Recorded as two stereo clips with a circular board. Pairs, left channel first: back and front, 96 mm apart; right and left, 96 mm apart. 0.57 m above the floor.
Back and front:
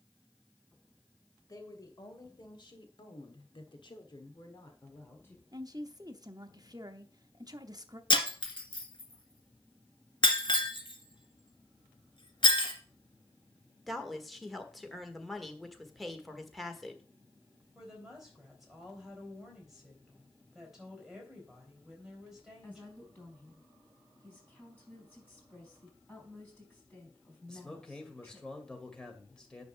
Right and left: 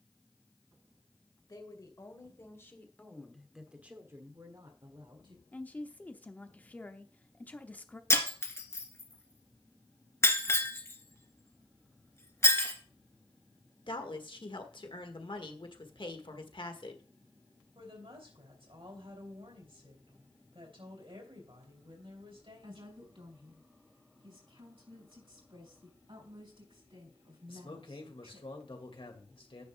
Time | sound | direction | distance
1.5 | a woman speaking | 130° right | 2 m
5.5 | a woman speaking | 25° right | 0.8 m
8.1 | breaking glass | 150° right | 1.7 m
13.9 | a woman speaking | 90° right | 1.4 m
17.8 | a woman speaking | 85° left | 3.5 m
22.6 | a woman speaking | 110° left | 4 m
27.5 | a man speaking | 100° right | 2 m